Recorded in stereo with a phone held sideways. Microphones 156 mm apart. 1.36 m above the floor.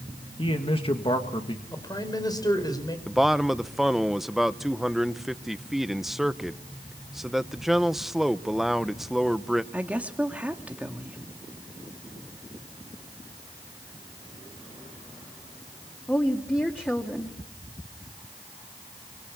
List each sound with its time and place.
0.4 s a man speaking: 35° left (ahead or behind), 2.0 m
1.7 s a man speaking: 25° left (ahead or behind), 4.5 m
3.1 s a man speaking: centre (ahead or behind), 0.9 m
9.7 s a woman speaking: 10° right (ahead or behind), 2 m
16.1 s a woman speaking: 10° left (ahead or behind), 2 m